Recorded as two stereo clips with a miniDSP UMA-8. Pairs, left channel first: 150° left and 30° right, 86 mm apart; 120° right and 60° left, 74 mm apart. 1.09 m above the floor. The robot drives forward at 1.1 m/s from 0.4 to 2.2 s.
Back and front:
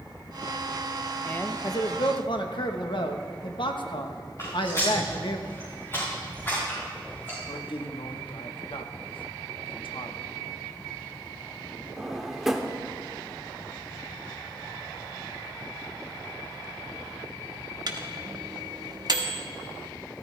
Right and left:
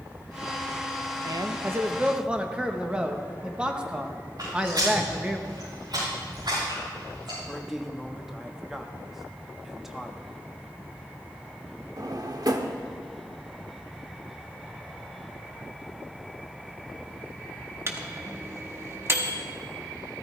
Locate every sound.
1.2 s a man speaking: 75° left, 0.9 m; by 5.4 s 135° left, 1.2 m
4.4 s footsteps: 95° left, 6.5 m; by 7.4 s 75° left, 6.5 m
7.5 s a man speaking: 145° left, 1.4 m
12.0 s a drawer: 55° left, 1.0 m
17.9 s a microwave: 5° left, 1.3 m